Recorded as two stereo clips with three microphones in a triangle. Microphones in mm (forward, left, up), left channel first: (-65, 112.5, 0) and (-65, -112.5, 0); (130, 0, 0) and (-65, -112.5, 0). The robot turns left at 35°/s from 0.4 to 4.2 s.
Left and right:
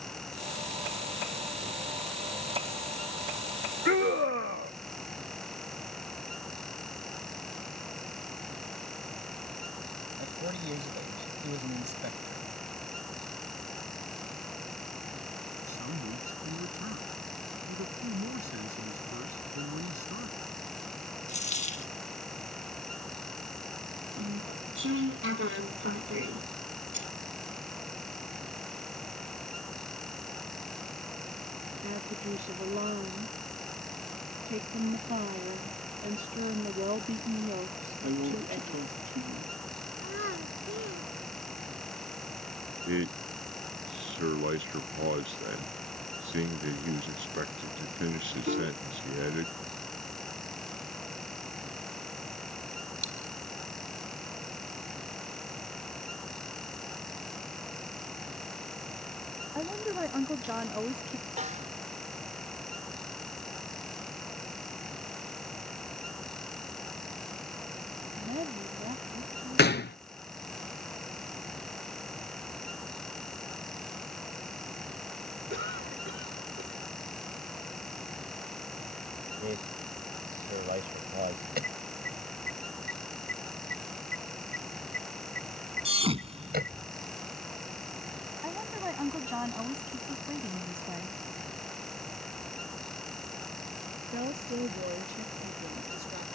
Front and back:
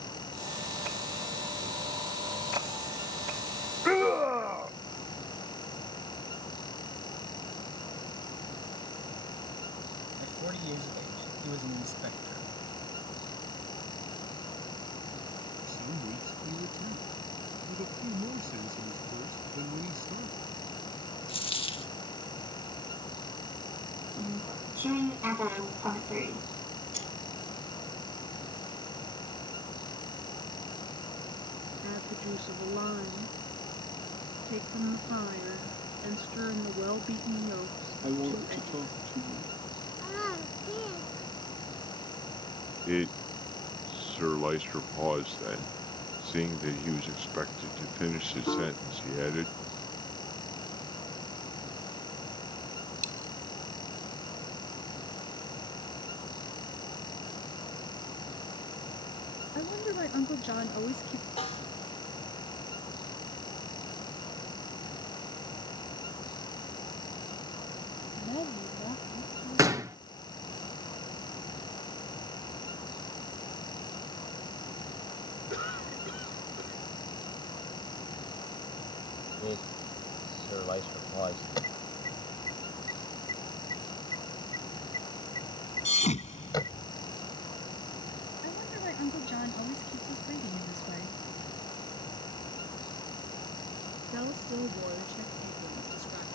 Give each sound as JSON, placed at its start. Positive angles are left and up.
{"t": 3.9, "sound": "a scream", "azimuth_deg": -60}
{"t": 10.2, "sound": "a man speaking", "azimuth_deg": -130}
{"t": 15.6, "sound": "a man speaking", "azimuth_deg": -100}
{"t": 21.3, "sound": "a dropped coin", "azimuth_deg": 70}
{"t": 24.2, "sound": "chewing", "azimuth_deg": -70}
{"t": 26.9, "sound": "keys jangling", "azimuth_deg": -125}
{"t": 31.8, "sound": "a woman speaking", "azimuth_deg": -145}
{"t": 38.0, "sound": "a woman speaking", "azimuth_deg": -85}
{"t": 40.0, "sound": "a child speaking", "azimuth_deg": -55}
{"t": 42.9, "sound": "a man speaking", "azimuth_deg": -65}
{"t": 48.5, "sound": "a piano", "azimuth_deg": -45}
{"t": 53.0, "sound": "a dropped coin", "azimuth_deg": -100}
{"t": 59.5, "sound": "a woman speaking", "azimuth_deg": -5}
{"t": 61.4, "sound": "a snare drum", "azimuth_deg": -30}
{"t": 68.2, "sound": "a woman speaking", "azimuth_deg": -30}
{"t": 69.6, "sound": "a gunshot", "azimuth_deg": 135}
{"t": 75.5, "sound": "a cough", "azimuth_deg": -125}
{"t": 79.4, "sound": "a man speaking", "azimuth_deg": -35}
{"t": 81.6, "sound": "an alarm", "azimuth_deg": -45}
{"t": 85.8, "sound": "a thud", "azimuth_deg": -30}
{"t": 88.4, "sound": "a woman speaking", "azimuth_deg": -10}
{"t": 94.1, "sound": "a woman speaking", "azimuth_deg": -135}